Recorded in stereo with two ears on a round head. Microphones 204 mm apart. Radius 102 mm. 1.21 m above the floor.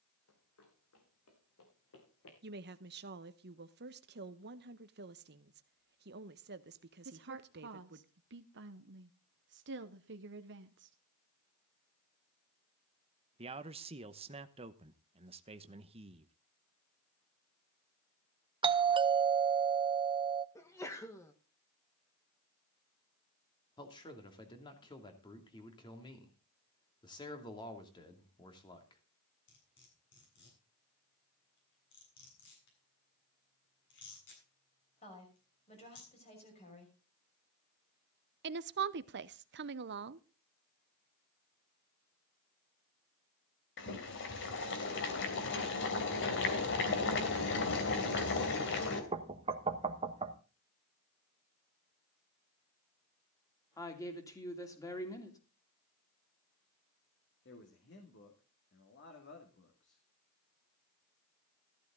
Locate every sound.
0.3 s running footsteps: 70° left (ahead or behind), 4.5 m; by 2.3 s 60° left (ahead or behind), 4.5 m
2.4 s a woman speaking: 45° right (ahead or behind), 1.0 m
7.0 s a woman speaking: 50° right (ahead or behind), 0.9 m
13.4 s a man speaking: 25° right (ahead or behind), 0.9 m
18.6 s a doorbell: 20° right (ahead or behind), 0.5 m
20.6 s a sneeze: 10° left (ahead or behind), 1.3 m
23.8 s a man speaking: 20° left (ahead or behind), 2.5 m
29.5 s cutlery clinking: 50° left (ahead or behind), 8.5 m
35.0 s a woman speaking: 30° left (ahead or behind), 6 m
38.4 s a woman speaking: 45° right (ahead or behind), 0.7 m
43.8 s boiling: 50° left (ahead or behind), 3 m
49.1 s knocking: 25° right (ahead or behind), 1.4 m
53.8 s a woman speaking: 15° left (ahead or behind), 3 m
57.5 s a man speaking: 50° left (ahead or behind), 2.5 m